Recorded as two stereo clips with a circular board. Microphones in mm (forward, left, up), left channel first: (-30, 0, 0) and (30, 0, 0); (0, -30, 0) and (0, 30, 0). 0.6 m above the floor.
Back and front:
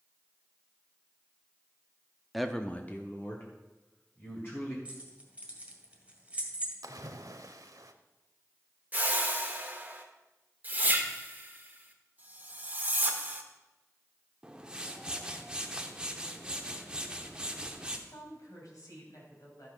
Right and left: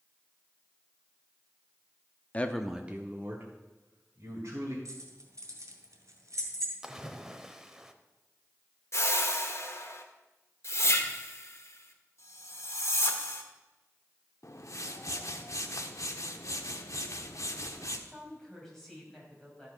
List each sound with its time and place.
2.3 s a man speaking: 85° right, 0.8 m; by 4.8 s 130° left, 3 m
4.8 s keys jangling: 70° left, 2 m
6.8 s a splash: 10° left, 0.7 m
8.9 s a whoosh: 60° right, 1.2 m
14.4 s a whoosh: 75° right, 0.9 m
18.1 s a woman speaking: 170° right, 4 m